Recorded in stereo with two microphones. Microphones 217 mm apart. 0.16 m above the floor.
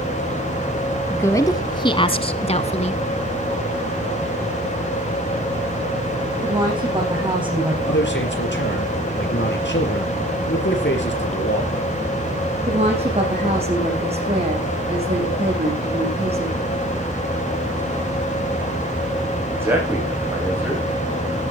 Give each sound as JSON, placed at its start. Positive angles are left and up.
{"t": 1.1, "sound": "a woman speaking", "side_deg": 10, "distance_m": 1.0}
{"t": 6.4, "sound": "a woman speaking", "side_deg": -20, "distance_m": 8.5}
{"t": 7.9, "sound": "a man speaking", "side_deg": 55, "distance_m": 4.0}
{"t": 12.7, "sound": "a woman speaking", "side_deg": -30, "distance_m": 7.5}
{"t": 19.5, "sound": "a man speaking", "side_deg": -10, "distance_m": 8.5}